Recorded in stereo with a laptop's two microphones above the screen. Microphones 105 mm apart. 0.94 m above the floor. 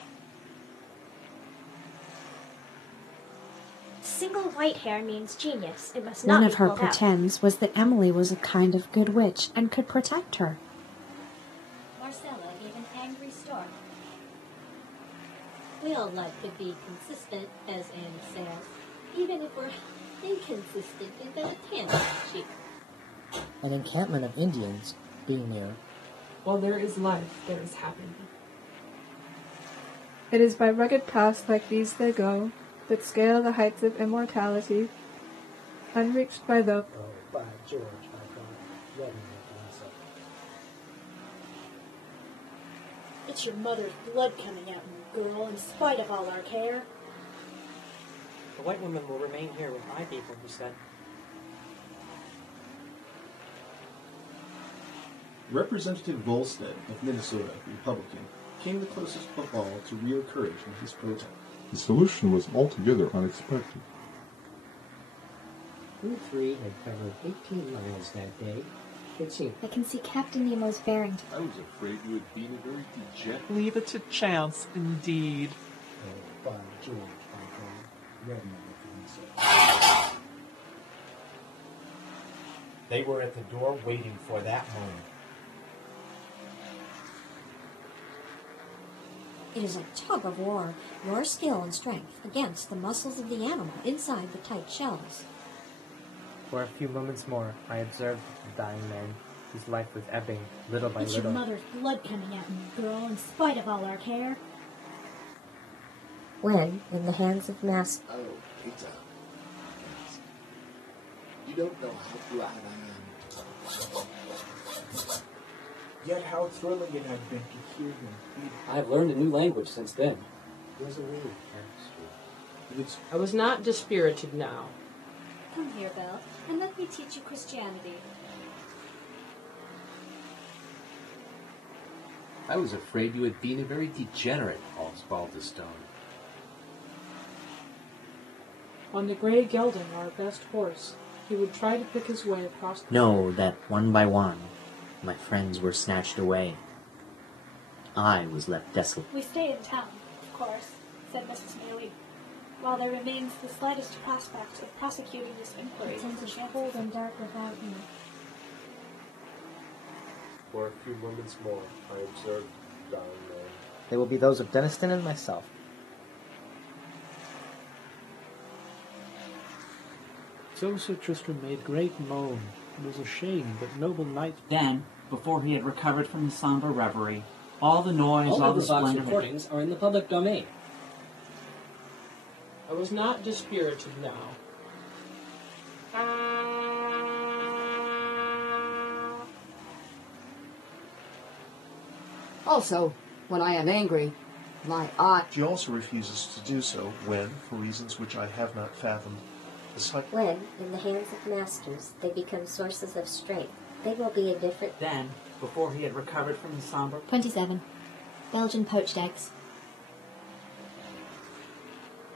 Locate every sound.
4.0 s a woman speaking: centre (ahead or behind), 0.9 m
6.3 s a woman speaking: 40° left (ahead or behind), 0.5 m
12.0 s a woman speaking: 55° left (ahead or behind), 1.2 m
15.8 s a woman speaking: 75° right (ahead or behind), 2.5 m
21.4 s a cupboard door: 60° right (ahead or behind), 2.5 m
23.6 s a man speaking: 45° right (ahead or behind), 0.5 m
26.4 s a woman speaking: 70° right (ahead or behind), 3 m
30.3 s a woman speaking: 20° right (ahead or behind), 0.7 m
36.9 s a man speaking: 60° right (ahead or behind), 3 m
43.3 s a woman speaking: 60° right (ahead or behind), 2.5 m
48.6 s a man speaking: 70° left (ahead or behind), 1.2 m
55.5 s a man speaking: 45° right (ahead or behind), 1.8 m
61.7 s a man speaking: 55° left (ahead or behind), 0.6 m
66.0 s a man speaking: 75° right (ahead or behind), 1.5 m
69.6 s a woman speaking: 55° left (ahead or behind), 1.1 m
71.3 s a man speaking: 40° left (ahead or behind), 1.0 m
73.5 s a woman speaking: 5° right (ahead or behind), 0.6 m
76.0 s a man speaking: 60° right (ahead or behind), 1.7 m
79.4 s dishes clattering: 65° right (ahead or behind), 2.5 m
82.9 s a man speaking: 75° right (ahead or behind), 3 m
89.5 s a woman speaking: 50° left (ahead or behind), 1.1 m
96.5 s a man speaking: 25° right (ahead or behind), 0.6 m
101.0 s a woman speaking: 55° right (ahead or behind), 1.7 m
106.4 s a woman speaking: 35° right (ahead or behind), 0.6 m
108.1 s a man speaking: 55° right (ahead or behind), 2.5 m
113.2 s a zipper: 60° right (ahead or behind), 1.7 m
116.0 s a man speaking: 50° right (ahead or behind), 1.7 m
118.7 s a man speaking: 75° right (ahead or behind), 2.5 m
120.8 s a man speaking: 45° right (ahead or behind), 1.4 m
123.1 s a woman speaking: 5° left (ahead or behind), 0.7 m
125.5 s a woman speaking: 75° right (ahead or behind), 2.5 m
132.5 s a man speaking: 45° left (ahead or behind), 1.4 m
138.9 s a woman speaking: 55° right (ahead or behind), 1.3 m
142.9 s a man speaking: 45° left (ahead or behind), 0.7 m
149.1 s a woman speaking: 60° right (ahead or behind), 2.5 m
155.8 s a woman speaking: 65° right (ahead or behind), 1.7 m
160.5 s a man speaking: 55° right (ahead or behind), 2.5 m
163.9 s a man speaking: 35° left (ahead or behind), 0.6 m
170.6 s a man speaking: 10° right (ahead or behind), 0.7 m
174.5 s a woman speaking: 60° right (ahead or behind), 1.5 m
178.2 s a man speaking: 65° right (ahead or behind), 1.8 m
182.7 s a woman speaking: 75° right (ahead or behind), 2.0 m
185.9 s a trumpet: 75° right (ahead or behind), 2.0 m
192.5 s a woman speaking: 35° left (ahead or behind), 0.8 m
195.3 s a man speaking: 65° right (ahead or behind), 1.4 m
200.1 s a woman speaking: 40° right (ahead or behind), 1.5 m
204.8 s a woman speaking: 30° right (ahead or behind), 1.3 m
207.1 s a woman speaking: 55° left (ahead or behind), 0.7 m